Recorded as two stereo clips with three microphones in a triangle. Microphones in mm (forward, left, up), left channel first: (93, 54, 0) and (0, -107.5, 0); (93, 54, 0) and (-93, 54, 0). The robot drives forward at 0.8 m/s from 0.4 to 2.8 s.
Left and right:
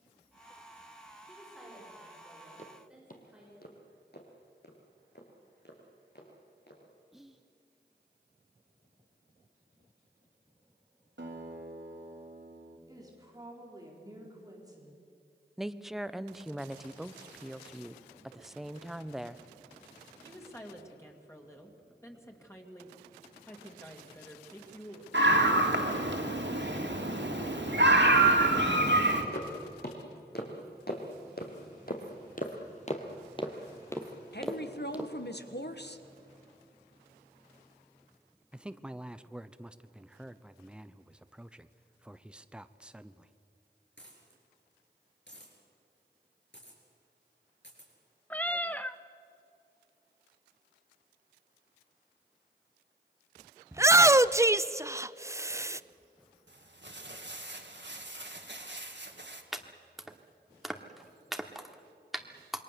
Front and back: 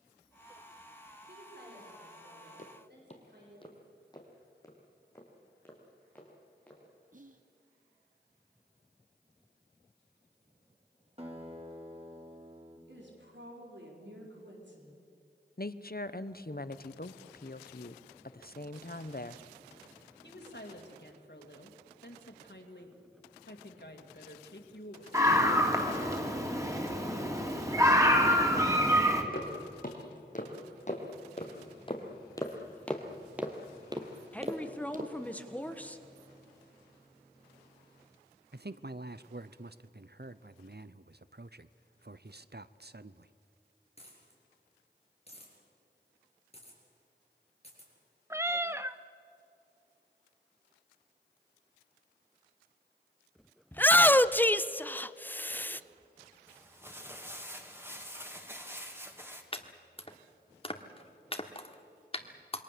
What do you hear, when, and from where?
1.3 s a woman speaking: 150° left, 4.5 m; by 3.6 s 155° left, 5.5 m
2.6 s footsteps: 20° left, 2.5 m; by 6.8 s 85° left, 6 m
7.1 s whispering: 150° left, 0.7 m
11.2 s a guitar: 125° right, 3.5 m
12.9 s a woman speaking: 170° left, 4 m
15.6 s a woman speaking: 30° right, 0.8 m
20.2 s a woman speaking: 15° right, 2.5 m
25.1 s a scream: 105° right, 3 m
29.3 s footsteps: 35° left, 4.5 m; by 35.1 s 165° left, 2.5 m
34.3 s a woman speaking: 85° left, 1.4 m
38.5 s a man speaking: 155° left, 0.7 m
44.0 s a dropped coin: 55° left, 5.5 m
48.3 s a cat meowing: 130° left, 0.7 m
53.7 s a shout: 65° right, 0.5 m
56.5 s crumpling: 105° right, 1.9 m
59.5 s chopping: 30° right, 1.3 m